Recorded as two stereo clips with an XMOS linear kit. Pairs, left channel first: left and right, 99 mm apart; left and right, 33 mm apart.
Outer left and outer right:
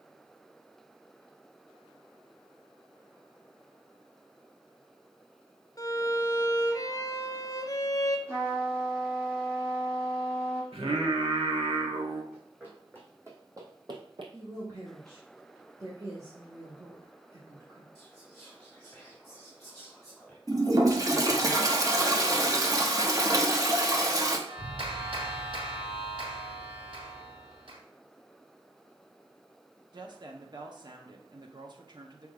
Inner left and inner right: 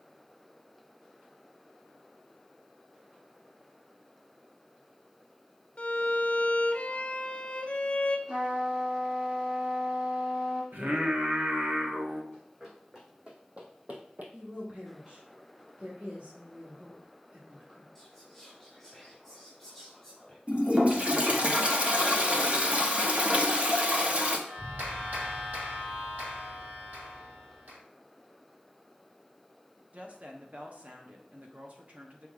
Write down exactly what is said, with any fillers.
You will perish. There is no hope in my Just then the bell sounded, and the girls returned to their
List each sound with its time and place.
5.8 s a violin: 35° left (ahead or behind), 0.6 m
8.3 s a trumpet: 35° right (ahead or behind), 4 m
10.7 s singing: 75° right (ahead or behind), 1.1 m
12.3 s running footsteps: 15° right (ahead or behind), 3 m; by 14.2 s 60° right (ahead or behind), 1.6 m
14.3 s a woman speaking: 40° right (ahead or behind), 1.5 m
17.9 s whispering: centre (ahead or behind), 1.8 m
20.5 s a toilet flushing: 35° right (ahead or behind), 1.0 m
24.5 s a clap: 65° right (ahead or behind), 2 m
29.9 s a woman speaking: 50° right (ahead or behind), 1.0 m